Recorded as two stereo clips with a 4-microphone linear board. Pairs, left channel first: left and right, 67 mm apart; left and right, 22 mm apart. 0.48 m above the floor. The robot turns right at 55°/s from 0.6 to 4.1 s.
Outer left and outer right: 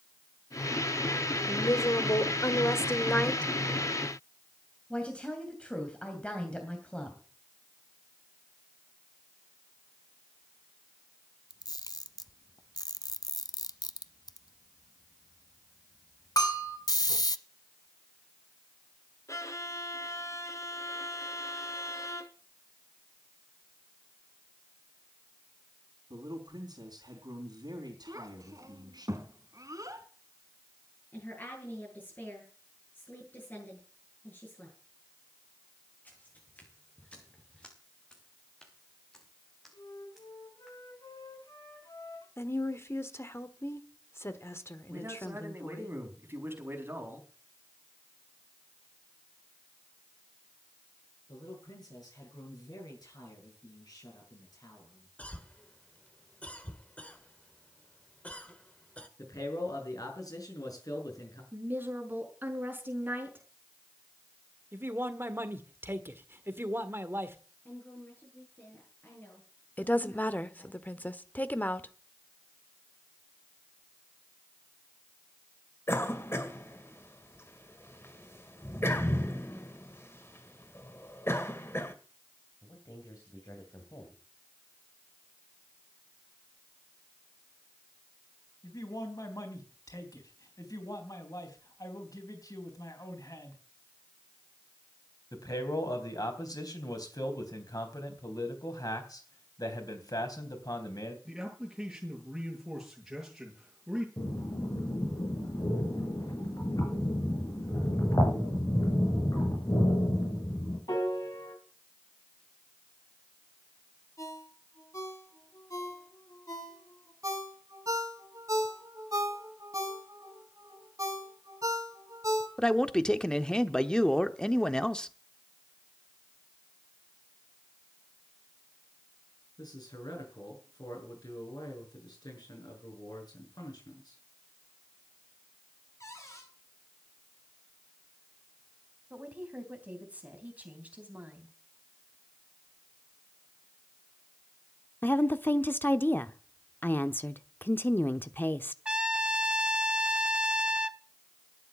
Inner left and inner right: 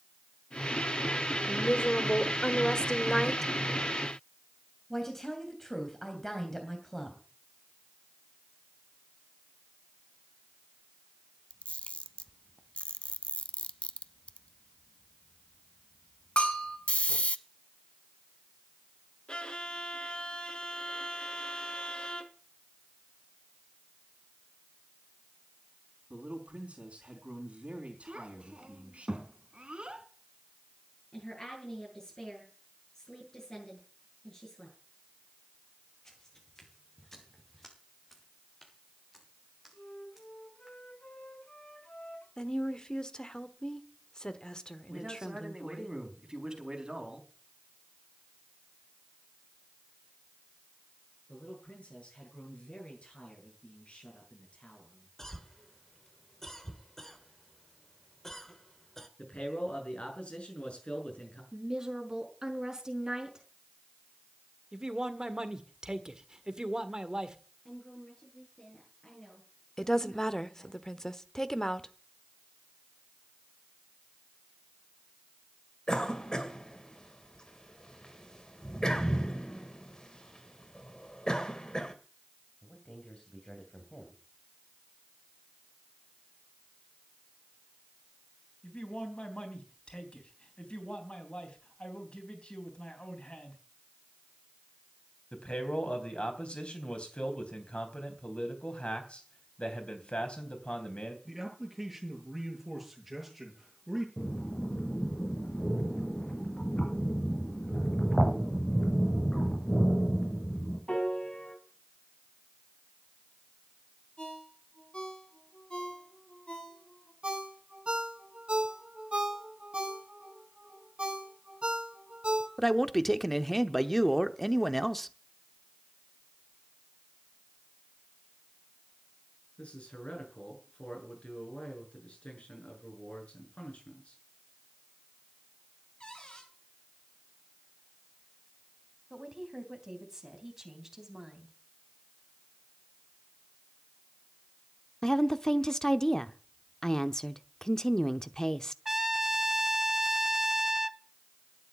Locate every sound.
1.5 s a woman speaking: 55° left, 1.2 m; by 3.5 s 165° left, 1.2 m
4.9 s a woman speaking: 15° left (ahead or behind), 3 m
11.5 s a camera shutter: 75° left (ahead or behind), 0.7 m
16.4 s a bell: 65° left (ahead or behind), 3 m
19.3 s a violin: 50° left (ahead or behind), 1.4 m
26.1 s a man speaking: 75° right (ahead or behind), 3.5 m
28.1 s a child speaking: 60° right (ahead or behind), 2.5 m
31.1 s a woman speaking: 30° left (ahead or behind), 7 m
36.0 s footsteps: 25° left (ahead or behind), 5.5 m; by 40.7 s 5° right (ahead or behind), 5 m
39.7 s a flute: 75° left (ahead or behind), 5 m
42.4 s a woman speaking: 40° left (ahead or behind), 1.4 m
44.9 s a man speaking: 35° right (ahead or behind), 4.5 m
51.3 s a man speaking: 70° left (ahead or behind), 8.5 m
55.2 s a cough: 20° left (ahead or behind), 2 m
59.2 s a man speaking: 60° left (ahead or behind), 5.5 m
61.5 s a woman speaking: 30° right (ahead or behind), 4.5 m
64.7 s a man speaking: 35° right (ahead or behind), 1.6 m
67.7 s a woman speaking: 35° left (ahead or behind), 7 m
69.8 s a woman speaking: 25° left (ahead or behind), 1.0 m
75.9 s a cough: 40° left (ahead or behind), 2 m
82.6 s a man speaking: 60° left (ahead or behind), 3.5 m
88.6 s a man speaking: 60° left (ahead or behind), 4 m
95.3 s a man speaking: 65° left (ahead or behind), 4 m
101.2 s a man speaking: 5° right (ahead or behind), 7 m
104.2 s breathing: 70° left (ahead or behind), 5 m
110.9 s a piano: 75° left (ahead or behind), 4 m
114.2 s a ringtone: 55° left (ahead or behind), 3.5 m
117.2 s a ringtone: 55° right (ahead or behind), 3 m
122.6 s a man speaking: 10° left (ahead or behind), 0.8 m
129.6 s a man speaking: 80° left, 7 m
136.0 s a cupboard door: 45° left (ahead or behind), 3.5 m
139.1 s a woman speaking: 20° right (ahead or behind), 3.5 m
145.0 s a woman speaking: 30° left (ahead or behind), 0.8 m
148.8 s a trumpet: 15° right (ahead or behind), 0.7 m